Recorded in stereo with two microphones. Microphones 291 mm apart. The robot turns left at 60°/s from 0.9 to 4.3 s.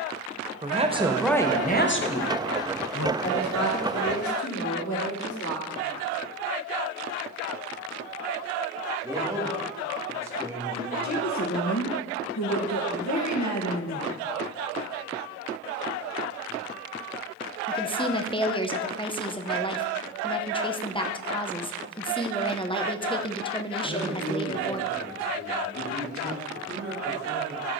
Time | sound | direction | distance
0.6 | a woman speaking | 160° right | 1.1 m
3.2 | a woman speaking | 145° left | 2.5 m
9.0 | a man speaking | 10° right (ahead or behind) | 2.5 m
11.0 | a woman speaking | 70° left (ahead or behind) | 1.0 m
17.7 | a woman speaking | 15° left (ahead or behind) | 0.8 m
23.8 | a man speaking | 80° left | 3.5 m
26.5 | a man speaking | 55° right (ahead or behind) | 5 m